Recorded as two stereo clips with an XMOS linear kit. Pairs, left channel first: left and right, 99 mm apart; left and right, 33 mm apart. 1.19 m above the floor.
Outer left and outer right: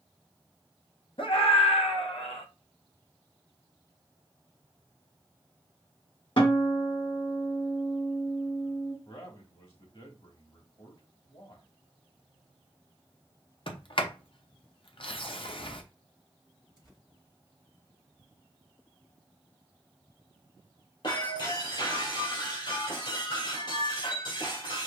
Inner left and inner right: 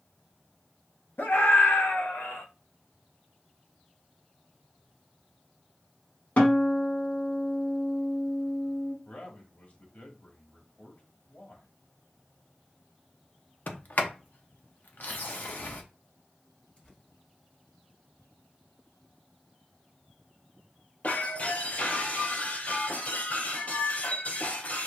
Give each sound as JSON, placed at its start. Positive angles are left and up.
{"t": 1.2, "sound": "a scream", "side_deg": 65, "distance_m": 0.9}
{"t": 6.4, "sound": "a guitar", "side_deg": 65, "distance_m": 2.0}
{"t": 9.1, "sound": "a man speaking", "side_deg": 65, "distance_m": 1.7}
{"t": 13.7, "sound": "a sliding door", "side_deg": 60, "distance_m": 0.6}
{"t": 16.8, "sound": "tearing paper", "side_deg": 40, "distance_m": 1.5}
{"t": 21.0, "sound": "breaking glass", "side_deg": 60, "distance_m": 2.5}